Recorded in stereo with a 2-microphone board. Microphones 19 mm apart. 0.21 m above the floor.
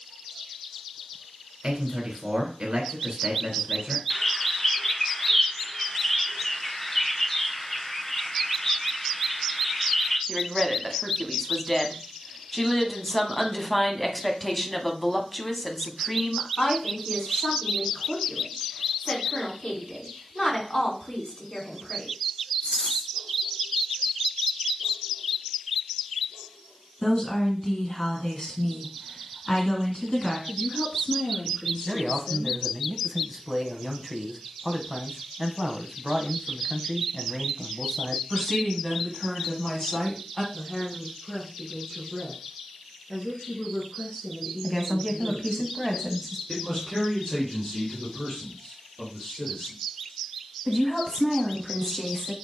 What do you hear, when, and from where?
1.6 s a man speaking: 50° right (ahead or behind), 2.5 m
4.1 s a bird: 10° left (ahead or behind), 0.7 m
10.3 s a woman speaking: 15° left (ahead or behind), 1.2 m
16.6 s a woman speaking: 50° left (ahead or behind), 2 m
22.6 s a rattle: 65° left (ahead or behind), 2.5 m
27.0 s a woman speaking: 40° left (ahead or behind), 1.9 m
30.5 s a woman speaking: 60° left (ahead or behind), 3 m
31.9 s a man speaking: 25° right (ahead or behind), 1.1 m
38.3 s a woman speaking: 25° left (ahead or behind), 1.8 m
40.5 s a woman speaking: 75° left (ahead or behind), 4.5 m
44.6 s a woman speaking: 15° left (ahead or behind), 1.5 m
46.5 s a man speaking: 60° left (ahead or behind), 3 m
50.7 s a woman speaking: 30° left (ahead or behind), 1.3 m